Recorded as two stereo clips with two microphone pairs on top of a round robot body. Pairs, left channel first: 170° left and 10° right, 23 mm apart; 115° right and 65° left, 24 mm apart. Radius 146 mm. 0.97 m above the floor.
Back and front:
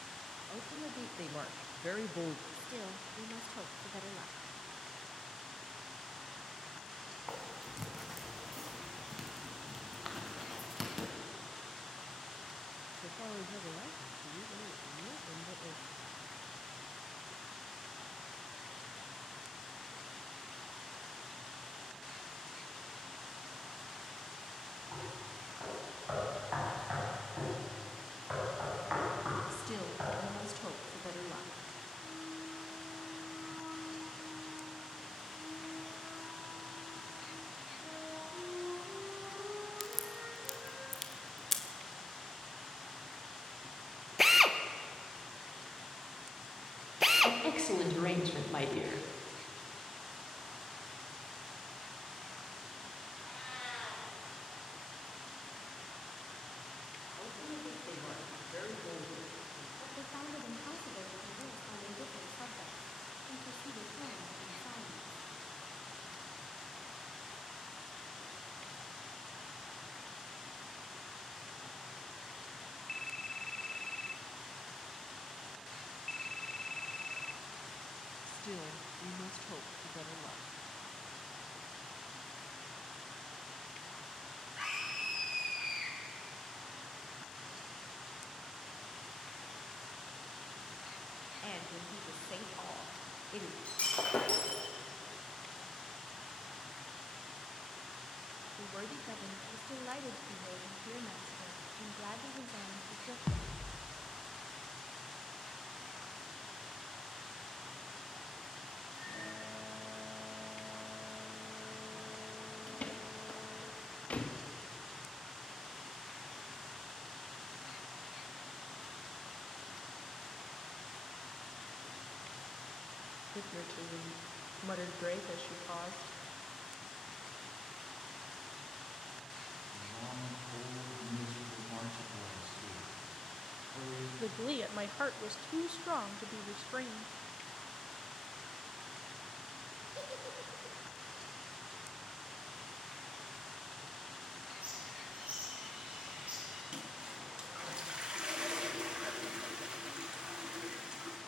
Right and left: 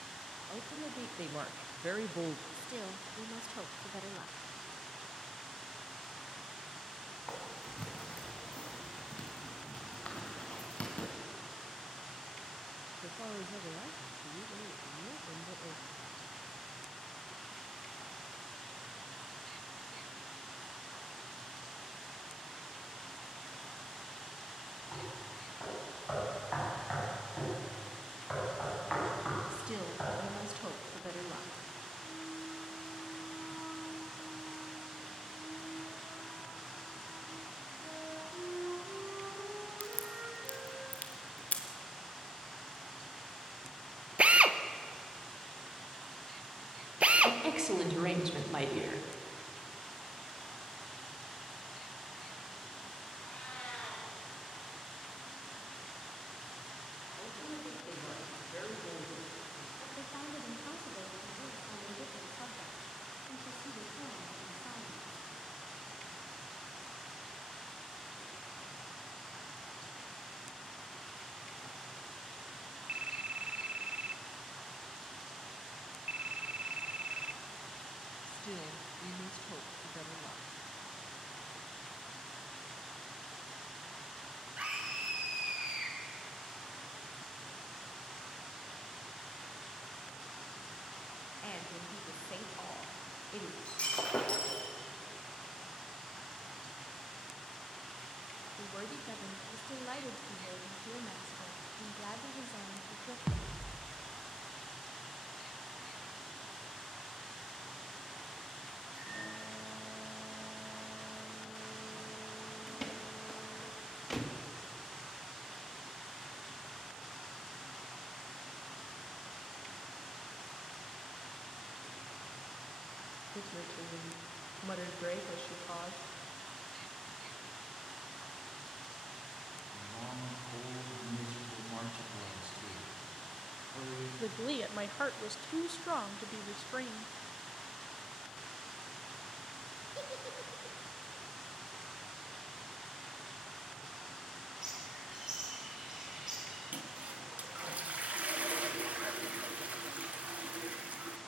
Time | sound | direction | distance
0.5 | a woman speaking | 35° left | 1.4 m
2.5 | a woman speaking | 25° left | 1.0 m
7.3 | writing | 90° right | 3 m
12.9 | a woman speaking | 115° left | 0.8 m
24.9 | knocking | 30° right | 9 m
29.5 | a woman speaking | 100° left | 2.5 m
31.9 | a flute | 95° right | 6 m
37.8 | a flute | 40° left | 5 m
39.8 | a crack | 105° right | 2 m
44.2 | a drill | 75° left | 1.2 m
47.2 | a woman speaking | 125° left | 3 m
53.2 | a cat meowing | 110° right | 5.5 m
57.2 | a woman speaking | 175° right | 5 m
60.0 | a woman speaking | 170° right | 3 m
72.9 | a phone ringing | 95° left | 0.6 m
78.2 | a woman speaking | 160° right | 1.3 m
84.6 | a scream | 55° left | 7 m
91.4 | a woman speaking | 145° right | 2.5 m
93.7 | breaking glass | 160° right | 5 m
98.6 | a woman speaking | 50° right | 1.7 m
103.3 | a thud | 130° left | 1.6 m
108.9 | a microwave | 30° left | 8.5 m
112.7 | a door slam | 150° left | 1.5 m
123.3 | a woman speaking | 150° right | 1.7 m
129.7 | a man speaking | 25° left | 3.5 m
134.2 | a woman speaking | 45° right | 0.8 m
139.9 | a giggle | 15° left | 1.9 m
144.6 | a bird | straight ahead | 6.5 m
146.7 | a toilet flushing | 50° left | 1.3 m